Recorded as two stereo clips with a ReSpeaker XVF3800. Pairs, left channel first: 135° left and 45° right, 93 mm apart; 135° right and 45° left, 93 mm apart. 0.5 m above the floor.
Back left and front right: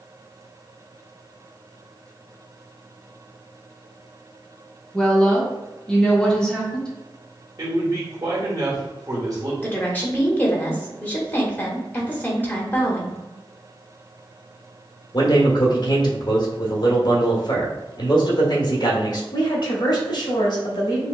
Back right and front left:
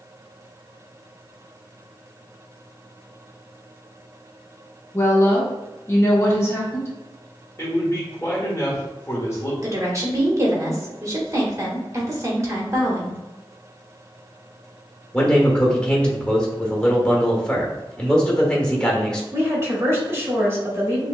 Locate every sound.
4.9 s a woman speaking: 155° right, 1.1 m
7.6 s a man speaking: 80° right, 1.5 m
9.6 s a woman speaking: 80° left, 1.2 m
15.1 s a man speaking: 145° left, 1.2 m
19.3 s a woman speaking: 105° left, 1.6 m